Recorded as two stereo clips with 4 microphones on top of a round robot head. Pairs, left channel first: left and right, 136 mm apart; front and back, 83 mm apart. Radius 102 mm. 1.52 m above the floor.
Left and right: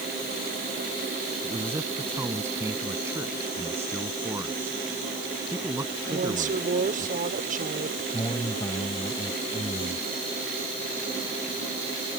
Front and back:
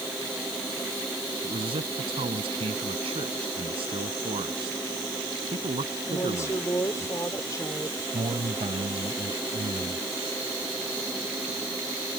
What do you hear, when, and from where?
1.4 s a man speaking: 165° right
6.1 s a woman speaking: 65° right
8.1 s a man speaking: 165° left